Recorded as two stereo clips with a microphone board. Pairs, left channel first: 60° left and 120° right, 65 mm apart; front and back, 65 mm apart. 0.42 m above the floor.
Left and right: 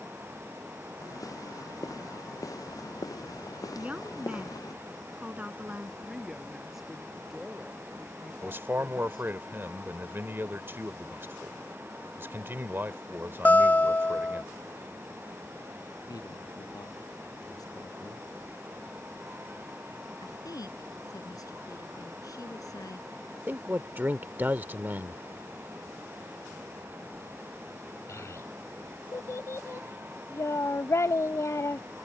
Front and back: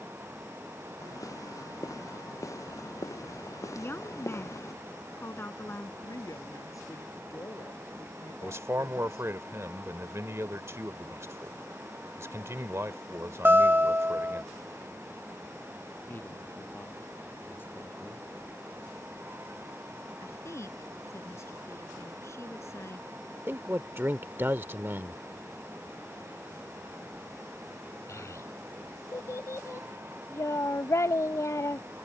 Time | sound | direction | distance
1.0 | footsteps | 30° left | ?
3.8 | a woman speaking | 55° right | ?
6.0 | a woman speaking | 35° right | ?
8.4 | a man speaking | 160° right | ?
13.4 | a guitar | 120° left | ?
16.1 | a man speaking | 55° left | ?
20.2 | a woman speaking | 45° left | ?
23.5 | a man speaking | 155° right | ?
28.1 | a child speaking | 30° left | ?